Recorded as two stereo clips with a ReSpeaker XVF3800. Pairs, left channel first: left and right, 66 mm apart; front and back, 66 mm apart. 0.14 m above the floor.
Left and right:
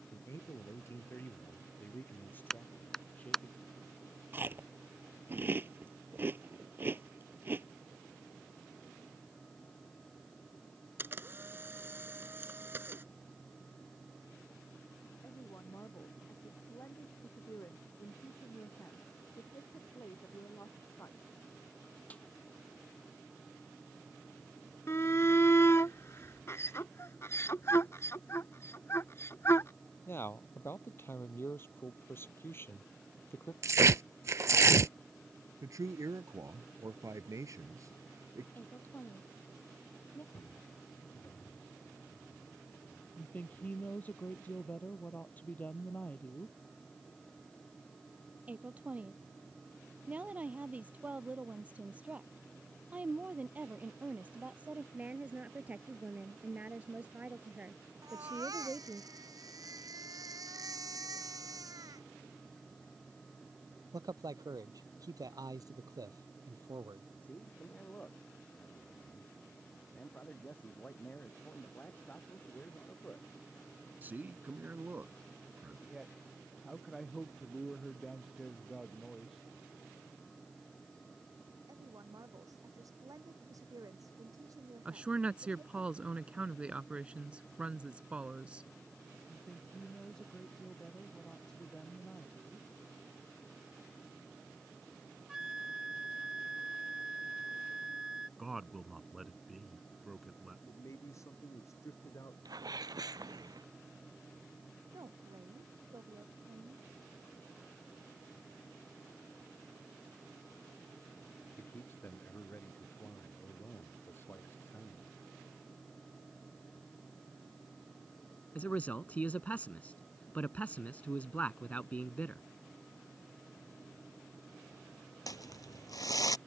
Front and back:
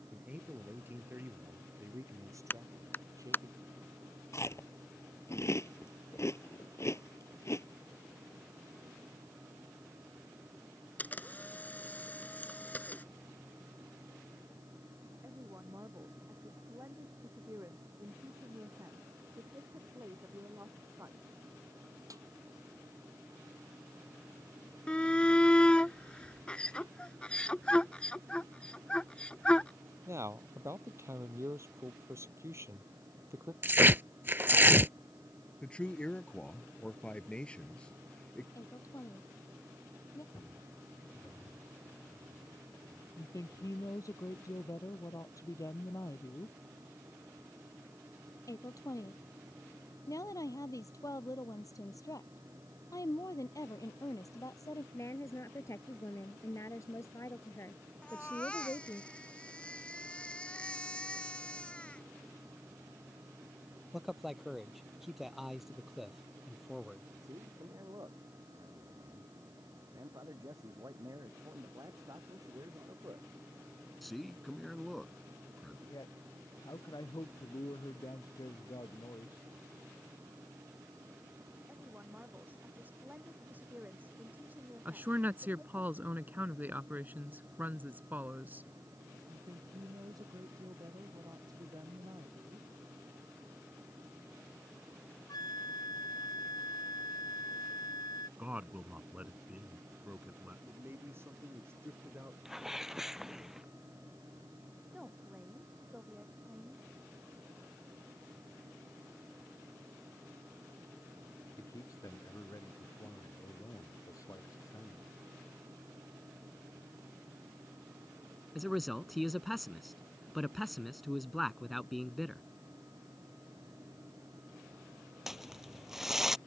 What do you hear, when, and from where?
0.1 s a man speaking: 115° left; by 3.5 s 155° left
2.5 s a clap: 10° left
4.3 s chewing: 35° right
11.0 s a camera shutter: 50° right
15.2 s a woman speaking: 140° left
22.1 s a snare drum: 160° left
24.9 s a shout: 70° left
30.1 s a man speaking: 140° left
33.6 s tearing paper: 120° right
35.6 s a man speaking: 70° right
38.5 s a woman speaking: 35° left
40.3 s footsteps: 40° left; by 43.9 s 35° left
43.2 s a woman speaking: 30° left
48.5 s a woman speaking: 25° right
54.9 s a woman speaking: 25° right
58.0 s a baby crying: 70° right
63.9 s a man speaking: 90° right
67.2 s a man speaking: 155° left
74.0 s a man speaking: 85° right
75.9 s a man speaking: straight ahead
81.7 s a woman speaking: 115° right
84.8 s a woman speaking: 145° right
89.3 s a woman speaking: 170° left
95.3 s a flute: 10° right
98.4 s a man speaking: 175° right
100.7 s a man speaking: 130° left
102.5 s a sneeze: 95° right
104.9 s a woman speaking: 100° right
111.6 s a man speaking: 35° left
118.5 s a man speaking: 90° left
125.3 s crumpling: 100° left